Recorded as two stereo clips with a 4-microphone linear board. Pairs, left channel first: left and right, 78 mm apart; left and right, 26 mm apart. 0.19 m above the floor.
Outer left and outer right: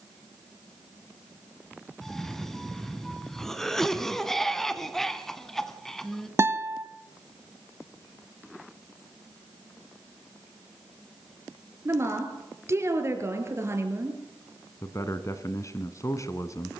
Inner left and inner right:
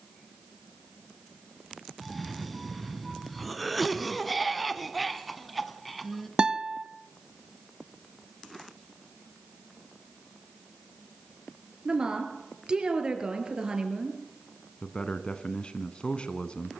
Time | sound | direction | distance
2.0 | a cough | 5° left (ahead or behind) | 1.5 m
6.4 | a guitar | 35° right (ahead or behind) | 0.9 m
11.8 | a woman speaking | 35° right (ahead or behind) | 3.5 m
14.8 | a man speaking | 40° left (ahead or behind) | 1.6 m